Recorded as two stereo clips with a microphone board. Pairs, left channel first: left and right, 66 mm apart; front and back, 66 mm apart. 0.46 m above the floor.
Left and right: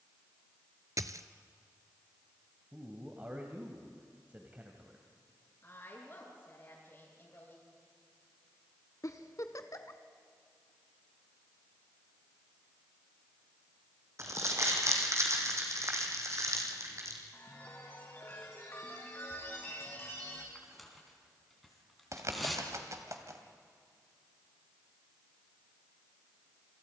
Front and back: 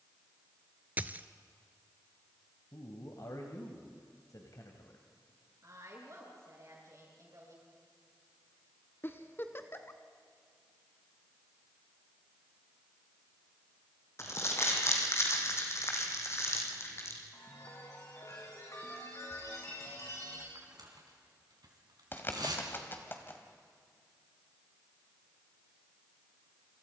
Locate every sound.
1.0 s a dropped coin: 115° right, 0.9 m
2.7 s a man speaking: 25° right, 2.5 m
5.6 s a woman speaking: 145° left, 8 m
9.0 s a giggle: 55° left, 1.2 m
14.2 s crumpling: 45° right, 4 m
17.3 s a chime: 35° left, 5.5 m
20.6 s tearing paper: straight behind, 4 m
22.1 s a bird: 55° right, 2.5 m